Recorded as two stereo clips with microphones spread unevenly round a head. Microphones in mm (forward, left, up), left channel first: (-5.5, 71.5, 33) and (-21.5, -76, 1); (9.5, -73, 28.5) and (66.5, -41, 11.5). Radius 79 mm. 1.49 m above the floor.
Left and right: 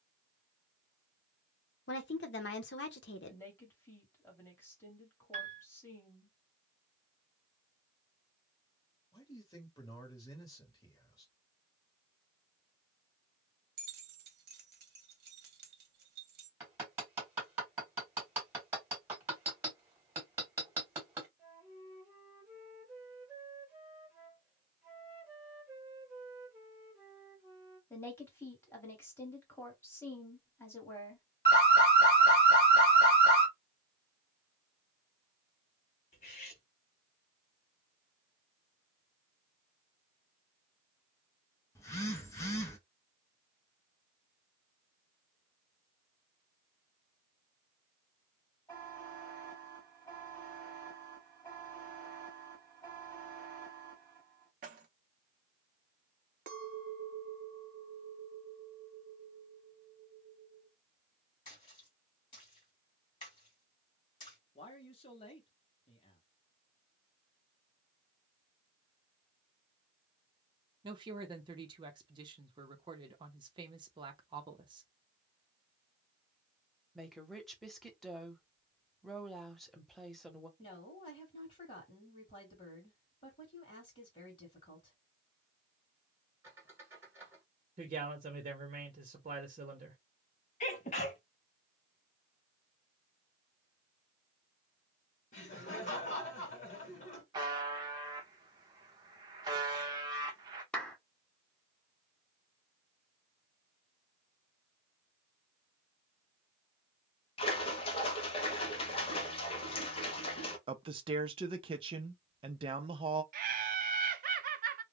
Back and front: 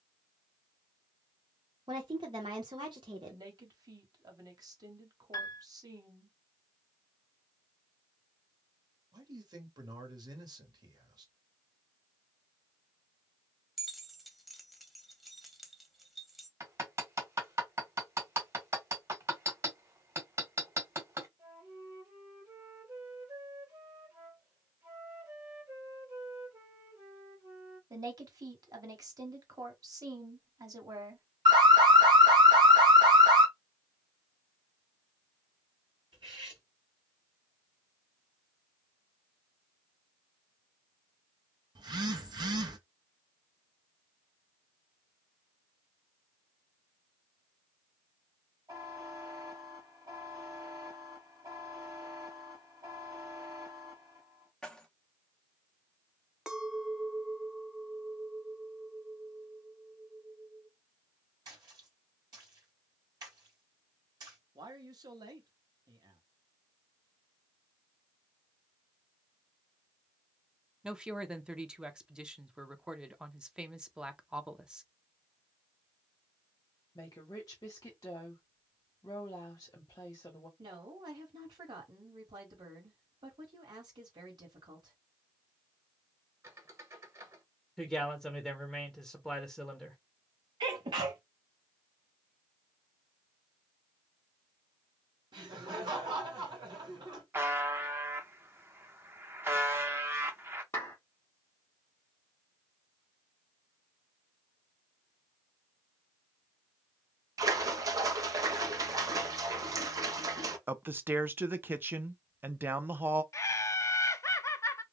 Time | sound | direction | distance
1.9 | a woman speaking | 75° left | 0.6 m
3.2 | a woman speaking | 5° left | 1.2 m
5.3 | a piano | 125° right | 0.6 m
9.1 | a man speaking | 15° left | 1.1 m
13.8 | keys jangling | 65° right | 1.0 m
16.6 | hammering | 15° right | 1.6 m
21.4 | a flute | 5° right | 1.5 m
27.9 | a woman speaking | 5° left | 1.2 m
31.4 | an alarm | 50° left | 1.1 m
36.1 | cutlery clinking | 45° left | 1.5 m
41.8 | a phone buzzing | 15° left | 0.7 m
48.7 | a buzzer | 40° left | 1.1 m
54.6 | keys jangling | 100° right | 0.7 m
56.5 | a clink | 55° right | 0.6 m
61.5 | a splash | 55° left | 1.5 m
64.5 | a man speaking | 25° left | 0.9 m
70.8 | a woman speaking | 45° right | 0.6 m
77.0 | a woman speaking | 165° left | 0.8 m
80.6 | a woman speaking | 25° left | 1.2 m
86.4 | a squeak | 15° right | 1.3 m
87.8 | a man speaking | 55° right | 0.8 m
90.6 | a sneeze | 40° left | 0.8 m
95.3 | laughter | 35° left | 1.2 m
97.3 | a buzzer | 30° right | 0.7 m
100.7 | a clap | 155° left | 0.6 m
107.4 | a splash | 25° left | 0.6 m
110.7 | a man speaking | 35° right | 0.5 m
113.3 | laughter | 100° right | 0.5 m